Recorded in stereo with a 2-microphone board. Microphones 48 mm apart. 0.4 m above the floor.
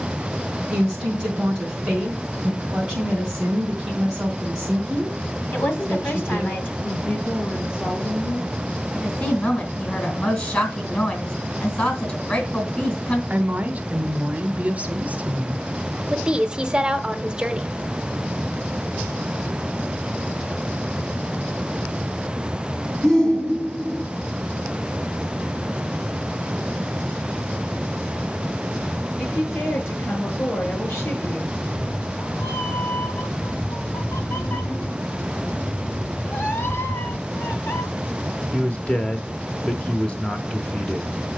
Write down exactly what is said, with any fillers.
The instinctive want of faith and clutching at a sin to keep myself from sinking? It wasn't the first time I attempted people were insulting me. At the same moment, he heard a most shocking noise and saw such a frightful beast come. I might, in the morning, be of service to him. With these, he set out on his journey. If you dare to come aboard, I will shoot you. He was dead, but he was not defeated.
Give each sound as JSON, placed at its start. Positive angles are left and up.
{"t": 0.7, "sound": "a woman speaking", "side_deg": -10, "distance_m": 3.0}
{"t": 5.5, "sound": "a woman speaking", "side_deg": 45, "distance_m": 2.0}
{"t": 6.8, "sound": "a woman speaking", "side_deg": 60, "distance_m": 3.5}
{"t": 8.9, "sound": "a woman speaking", "side_deg": 35, "distance_m": 3.5}
{"t": 13.3, "sound": "a woman speaking", "side_deg": -30, "distance_m": 1.1}
{"t": 16.1, "sound": "a woman speaking", "side_deg": -20, "distance_m": 0.8}
{"t": 23.0, "sound": "a shout", "side_deg": 15, "distance_m": 3.0}
{"t": 29.2, "sound": "a woman speaking", "side_deg": 45, "distance_m": 6.0}
{"t": 31.5, "sound": "a cat meowing", "side_deg": 55, "distance_m": 1.7}
{"t": 38.5, "sound": "a man speaking", "side_deg": 20, "distance_m": 0.8}